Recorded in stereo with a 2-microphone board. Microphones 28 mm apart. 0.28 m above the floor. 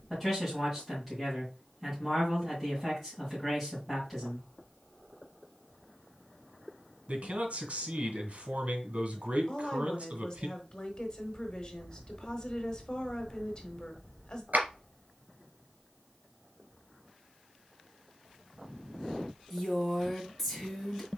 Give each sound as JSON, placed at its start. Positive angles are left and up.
{"t": 0.1, "sound": "a man speaking", "side_deg": 0, "distance_m": 2.5}
{"t": 7.1, "sound": "a man speaking", "side_deg": -50, "distance_m": 1.6}
{"t": 9.5, "sound": "a woman speaking", "side_deg": 35, "distance_m": 1.4}
{"t": 14.5, "sound": "a clap", "side_deg": -70, "distance_m": 3.0}
{"t": 19.5, "sound": "a woman speaking", "side_deg": 10, "distance_m": 2.5}